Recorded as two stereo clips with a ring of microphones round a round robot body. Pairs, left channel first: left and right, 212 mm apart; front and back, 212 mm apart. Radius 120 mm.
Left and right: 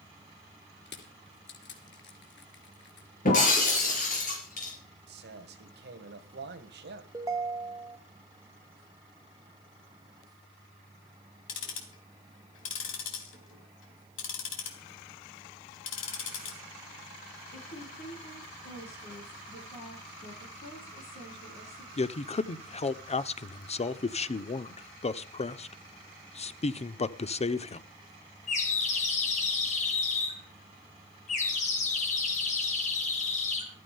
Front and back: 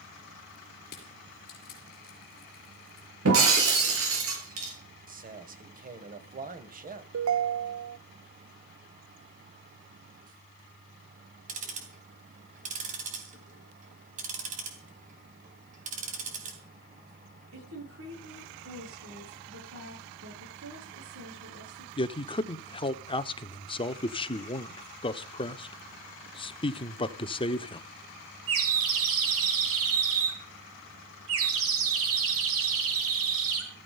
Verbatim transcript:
Says he came in a flying ship. Yet he couldn't help asking himself if she weren't thus pressed, speaking but to save him.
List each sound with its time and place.
0.9 s crushing: 55° left, 3.5 m
3.2 s breaking glass: 150° left, 6 m
5.1 s a man speaking: 130° right, 2.5 m
7.1 s a ringtone: 165° right, 1.0 m
11.5 s ticking: 125° left, 3 m
17.5 s a woman speaking: 145° left, 9 m
22.0 s a man speaking: 50° left, 0.9 m
28.5 s a bird: 150° left, 3 m